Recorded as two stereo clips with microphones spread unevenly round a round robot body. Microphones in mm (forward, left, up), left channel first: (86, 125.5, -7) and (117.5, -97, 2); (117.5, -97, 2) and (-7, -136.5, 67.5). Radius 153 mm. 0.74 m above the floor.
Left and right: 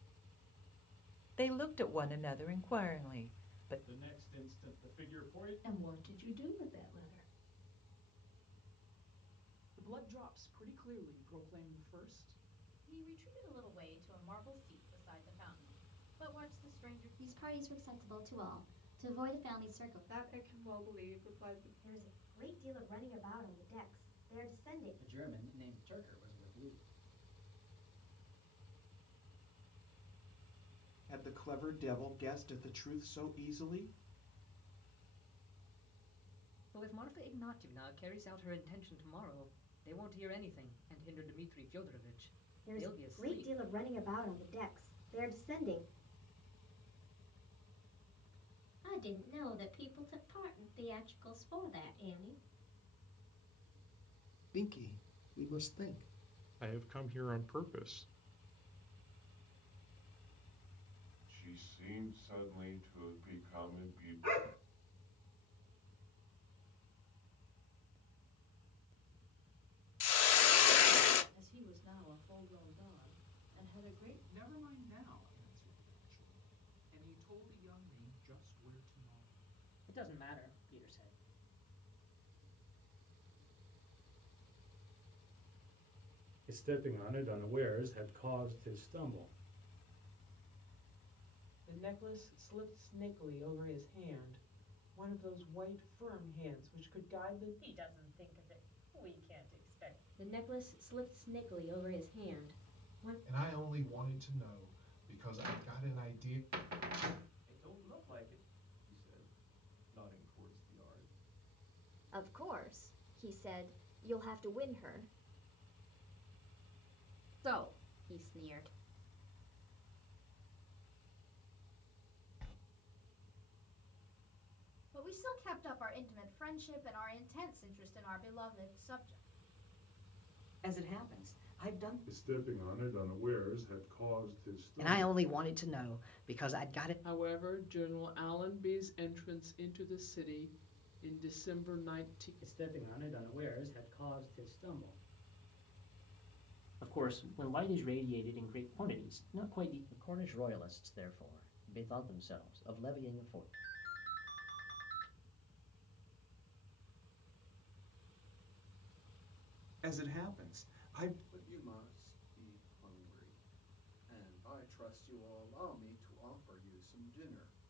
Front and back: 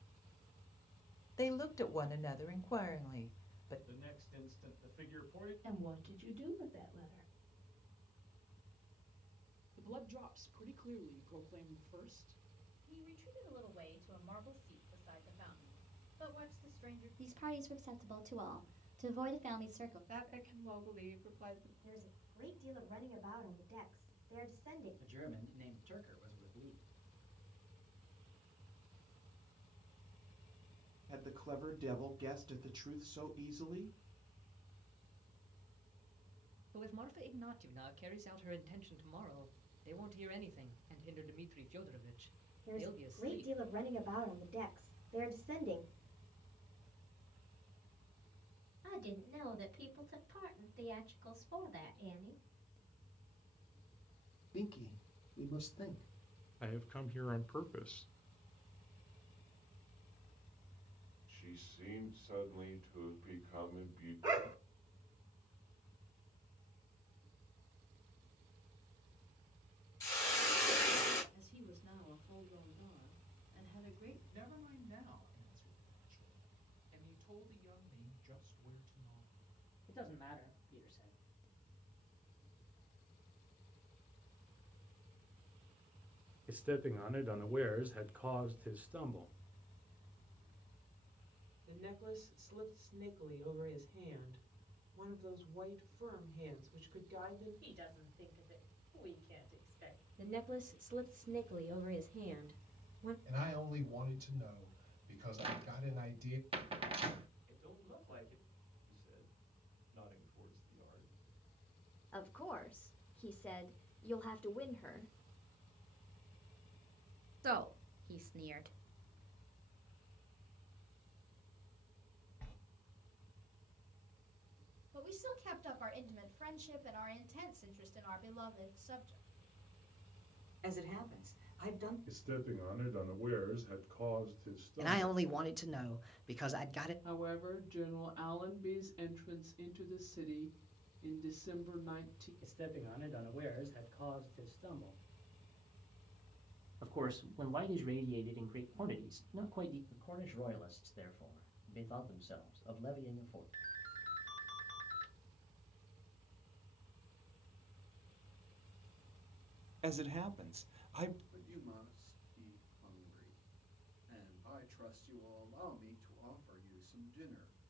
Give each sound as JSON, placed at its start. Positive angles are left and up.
{"t": 1.4, "sound": "a woman speaking", "azimuth_deg": 20, "distance_m": 0.6}
{"t": 3.9, "sound": "a man speaking", "azimuth_deg": 155, "distance_m": 1.6}
{"t": 5.6, "sound": "a woman speaking", "azimuth_deg": 135, "distance_m": 1.2}
{"t": 9.8, "sound": "a woman speaking", "azimuth_deg": -125, "distance_m": 1.6}
{"t": 12.9, "sound": "a woman speaking", "azimuth_deg": -160, "distance_m": 2.5}
{"t": 17.2, "sound": "a woman speaking", "azimuth_deg": -120, "distance_m": 1.4}
{"t": 20.1, "sound": "a woman speaking", "azimuth_deg": -125, "distance_m": 1.3}
{"t": 21.8, "sound": "a woman speaking", "azimuth_deg": 175, "distance_m": 3.5}
{"t": 25.0, "sound": "a man speaking", "azimuth_deg": -130, "distance_m": 2.5}
{"t": 31.1, "sound": "a man speaking", "azimuth_deg": 115, "distance_m": 0.7}
{"t": 36.7, "sound": "a man speaking", "azimuth_deg": 160, "distance_m": 0.6}
{"t": 42.7, "sound": "a woman speaking", "azimuth_deg": -175, "distance_m": 2.0}
{"t": 48.8, "sound": "a woman speaking", "azimuth_deg": 150, "distance_m": 1.6}
{"t": 54.5, "sound": "a man speaking", "azimuth_deg": 60, "distance_m": 1.0}
{"t": 56.6, "sound": "a man speaking", "azimuth_deg": 5, "distance_m": 0.5}
{"t": 61.3, "sound": "a man speaking", "azimuth_deg": -145, "distance_m": 2.5}
{"t": 64.2, "sound": "a dog barking", "azimuth_deg": -105, "distance_m": 1.6}
{"t": 70.0, "sound": "a hiss", "azimuth_deg": 90, "distance_m": 0.7}
{"t": 71.3, "sound": "a woman speaking", "azimuth_deg": -125, "distance_m": 2.5}
{"t": 74.3, "sound": "a woman speaking", "azimuth_deg": -140, "distance_m": 3.0}
{"t": 79.9, "sound": "a man speaking", "azimuth_deg": 60, "distance_m": 1.1}
{"t": 86.5, "sound": "a man speaking", "azimuth_deg": -50, "distance_m": 0.8}
{"t": 91.7, "sound": "a woman speaking", "azimuth_deg": -175, "distance_m": 2.5}
{"t": 97.6, "sound": "a woman speaking", "azimuth_deg": -165, "distance_m": 3.5}
{"t": 100.2, "sound": "a woman speaking", "azimuth_deg": -145, "distance_m": 1.0}
{"t": 103.2, "sound": "a man speaking", "azimuth_deg": -165, "distance_m": 3.0}
{"t": 105.4, "sound": "a cupboard door", "azimuth_deg": -105, "distance_m": 1.0}
{"t": 107.5, "sound": "a man speaking", "azimuth_deg": -155, "distance_m": 3.0}
{"t": 112.1, "sound": "a woman speaking", "azimuth_deg": -5, "distance_m": 0.6}
{"t": 117.4, "sound": "a woman speaking", "azimuth_deg": -145, "distance_m": 0.5}
{"t": 122.4, "sound": "a sliding door", "azimuth_deg": -150, "distance_m": 0.5}
{"t": 124.9, "sound": "a woman speaking", "azimuth_deg": 170, "distance_m": 1.0}
{"t": 130.6, "sound": "a man speaking", "azimuth_deg": -175, "distance_m": 2.5}
{"t": 132.1, "sound": "a man speaking", "azimuth_deg": -130, "distance_m": 1.3}
{"t": 134.8, "sound": "a man speaking", "azimuth_deg": 25, "distance_m": 0.5}
{"t": 137.0, "sound": "a woman speaking", "azimuth_deg": 115, "distance_m": 0.8}
{"t": 142.4, "sound": "a man speaking", "azimuth_deg": 160, "distance_m": 2.0}
{"t": 146.8, "sound": "a man speaking", "azimuth_deg": 110, "distance_m": 0.7}
{"t": 149.9, "sound": "a man speaking", "azimuth_deg": 45, "distance_m": 0.7}
{"t": 153.5, "sound": "a ringtone", "azimuth_deg": -140, "distance_m": 1.4}
{"t": 159.8, "sound": "a man speaking", "azimuth_deg": -100, "distance_m": 0.8}
{"t": 161.3, "sound": "a man speaking", "azimuth_deg": 170, "distance_m": 1.5}